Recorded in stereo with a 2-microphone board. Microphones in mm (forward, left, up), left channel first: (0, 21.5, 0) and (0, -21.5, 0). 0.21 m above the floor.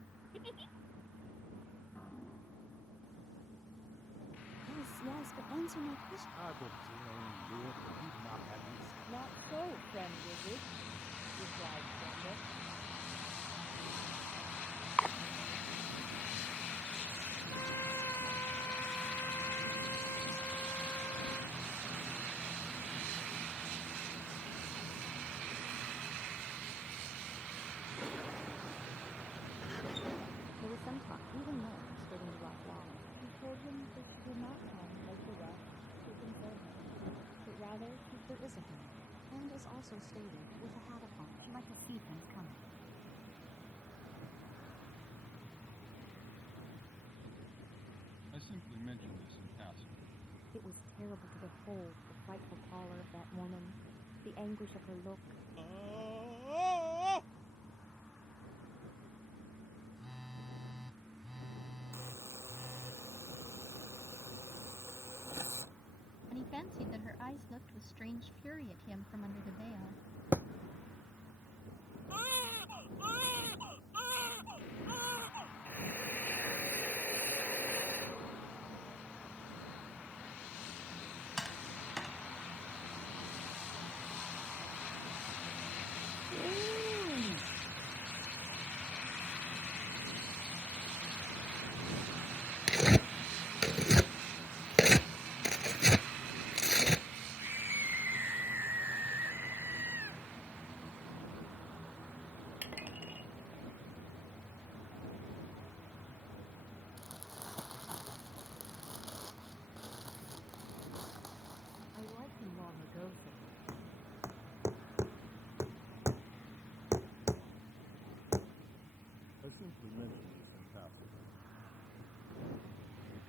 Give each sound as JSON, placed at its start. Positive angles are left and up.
{"t": 0.3, "sound": "a giggle", "side_deg": 10}
{"t": 1.8, "sound": "dripping", "side_deg": 40}
{"t": 4.6, "sound": "a woman speaking", "side_deg": -5}
{"t": 6.4, "sound": "a man speaking", "side_deg": 0}
{"t": 9.1, "sound": "a woman speaking", "side_deg": 35}
{"t": 15.0, "sound": "a splash", "side_deg": 20}
{"t": 17.5, "sound": "a trumpet", "side_deg": 85}
{"t": 28.0, "sound": "a sliding door", "side_deg": 10}
{"t": 30.6, "sound": "a woman speaking", "side_deg": -5}
{"t": 33.1, "sound": "a woman speaking", "side_deg": 40}
{"t": 38.3, "sound": "a woman speaking", "side_deg": -10}
{"t": 41.4, "sound": "a woman speaking", "side_deg": -40}
{"t": 48.3, "sound": "a man speaking", "side_deg": -25}
{"t": 50.5, "sound": "a woman speaking", "side_deg": 25}
{"t": 55.6, "sound": "a scream", "side_deg": 15}
{"t": 60.0, "sound": "a phone buzzing", "side_deg": 0}
{"t": 61.9, "sound": "a buzzer", "side_deg": -80}
{"t": 66.3, "sound": "a woman speaking", "side_deg": 20}
{"t": 70.3, "sound": "a thud", "side_deg": -30}
{"t": 72.1, "sound": "a baby crying", "side_deg": -40}
{"t": 75.7, "sound": "a drill", "side_deg": 40}
{"t": 81.4, "sound": "tapping", "side_deg": 15}
{"t": 86.3, "sound": "a cat meowing", "side_deg": -45}
{"t": 92.7, "sound": "tearing paper", "side_deg": -15}
{"t": 97.4, "sound": "a scream", "side_deg": -55}
{"t": 102.6, "sound": "dishes clattering", "side_deg": -35}
{"t": 107.0, "sound": "crumpling", "side_deg": 5}
{"t": 111.9, "sound": "a woman speaking", "side_deg": 35}
{"t": 113.7, "sound": "knocking", "side_deg": -85}
{"t": 119.4, "sound": "a man speaking", "side_deg": -65}